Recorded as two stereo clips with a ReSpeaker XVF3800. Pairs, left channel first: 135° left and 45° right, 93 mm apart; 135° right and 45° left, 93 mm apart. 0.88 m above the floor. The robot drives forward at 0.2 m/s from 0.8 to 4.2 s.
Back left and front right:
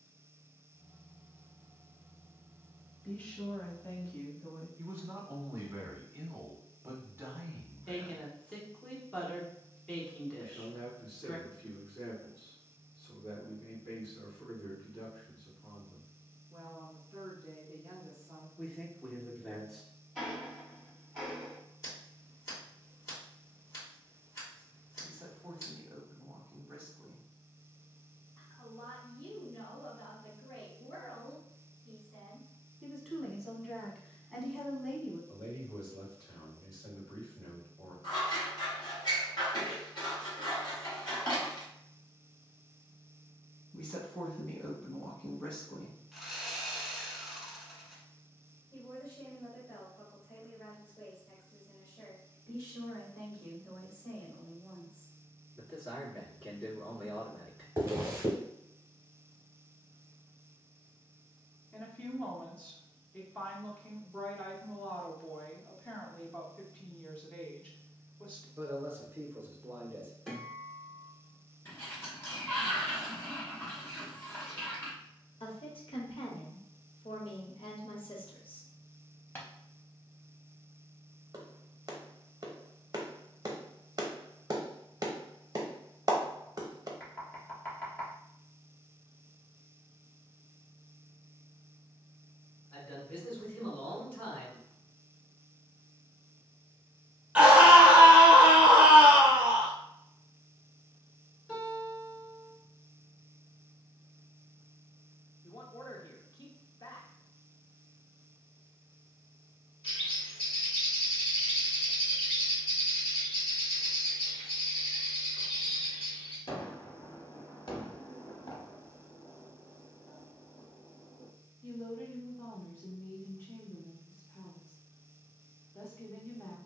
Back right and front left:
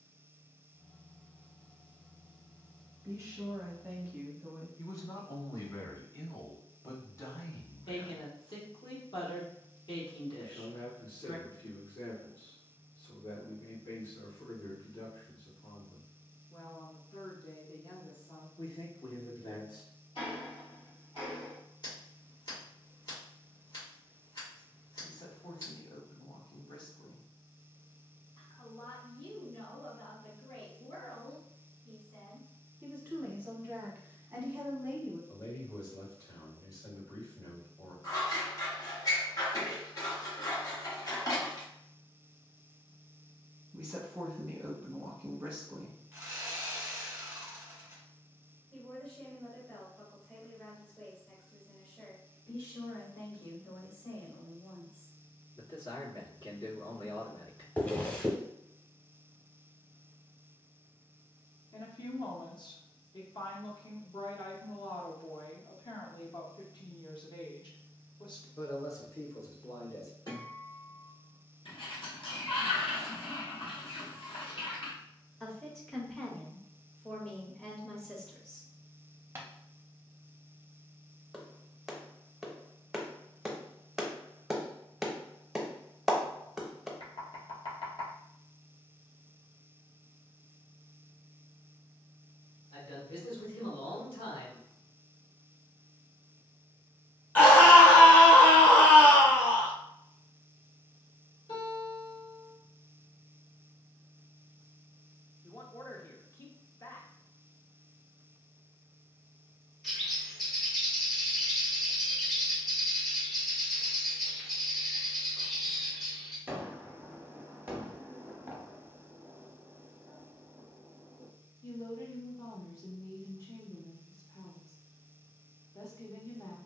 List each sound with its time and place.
3.0 s a woman speaking: 70° left, 0.8 m; by 4.7 s 100° left, 0.8 m
4.8 s a man speaking: 100° right, 0.8 m
7.9 s a woman speaking: 150° right, 0.9 m
10.4 s a man speaking: 175° right, 1.6 m
16.5 s a woman speaking: 115° right, 1.1 m
18.6 s a man speaking: 140° right, 0.8 m
20.1 s ticking: 140° right, 1.3 m
21.8 s scissors: 170° right, 1.7 m
25.0 s a woman speaking: 110° right, 0.8 m
28.4 s a woman speaking: 165° right, 1.1 m
32.8 s a woman speaking: 45° left, 0.7 m
35.3 s a man speaking: straight behind, 1.8 m
38.0 s scissors: 175° left, 1.0 m
43.7 s a woman speaking: 85° left, 0.8 m
46.1 s sawing: 45° left, 0.7 m
48.7 s a woman speaking: 155° left, 1.3 m
52.5 s a woman speaking: 170° right, 2.0 m
55.5 s a man speaking: 135° right, 2.0 m
57.8 s a zipper: 75° right, 0.8 m
61.7 s a woman speaking: 155° right, 0.8 m
68.6 s a man speaking: 100° right, 0.6 m
70.3 s a guitar: 135° right, 1.1 m
71.7 s a sliding door: 160° right, 0.8 m
75.4 s a woman speaking: 140° left, 0.8 m
79.3 s tapping: 85° left, 0.5 m
81.3 s a clap: 40° right, 0.6 m
87.0 s knocking: 150° right, 0.9 m
92.7 s a man speaking: 155° right, 1.4 m
97.3 s a scream: 105° right, 0.8 m
101.5 s a guitar: 145° right, 1.4 m
105.4 s a man speaking: 170° left, 0.5 m
109.8 s a bird: 135° left, 0.9 m
116.5 s a gunshot: 110° left, 0.7 m
121.6 s a woman speaking: 170° right, 0.7 m